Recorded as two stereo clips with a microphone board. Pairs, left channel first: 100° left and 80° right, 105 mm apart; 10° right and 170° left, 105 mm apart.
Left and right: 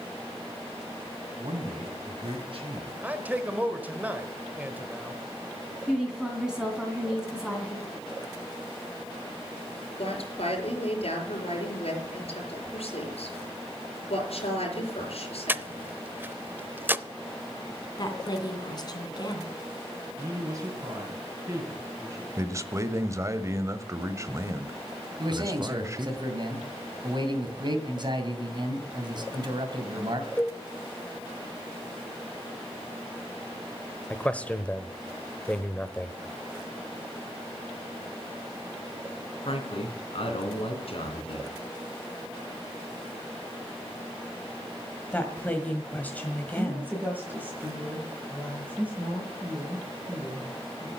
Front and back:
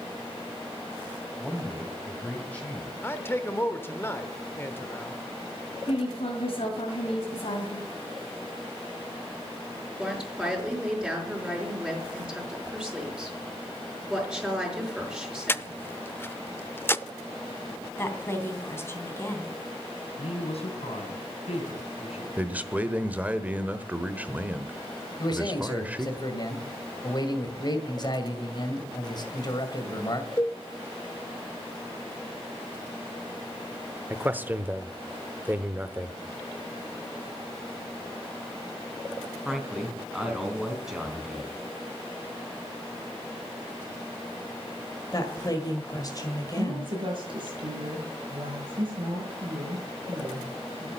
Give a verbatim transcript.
One made a great cheer. I'd take them over tonight, answered Al. Beauty flung herself on her knees beside him. Florence quietly laid down her riding whip and tucked up her sleeves. What shall I do first, she said. That plaguing question again. He was replying. They displayed anxiety enough to reach land. You were saying, sir, said Ferdinand, awaiting with great anxiety the end of this interrupted remark. I questioned them. They knew nothing. Frankly, I don't like John again. That plaguing question again.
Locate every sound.
1.4 s a man speaking: 85° right, 1.9 m
3.0 s a man speaking: 35° right, 1.3 m
5.9 s a woman speaking: 5° left, 2.5 m
10.0 s a woman speaking: 90° left, 5 m
15.5 s breathing: 50° right, 0.6 m
18.0 s a woman speaking: 55° left, 3 m
20.2 s a woman speaking: 25° right, 5 m
22.4 s a man speaking: 120° right, 1.1 m
25.2 s a man speaking: 50° right, 2.5 m
30.4 s a cowbell: 35° left, 1.9 m
34.1 s a man speaking: 145° left, 0.9 m
39.5 s a man speaking: 85° left, 3.5 m
45.1 s a woman speaking: 30° left, 1.7 m
46.6 s a woman speaking: 150° right, 7 m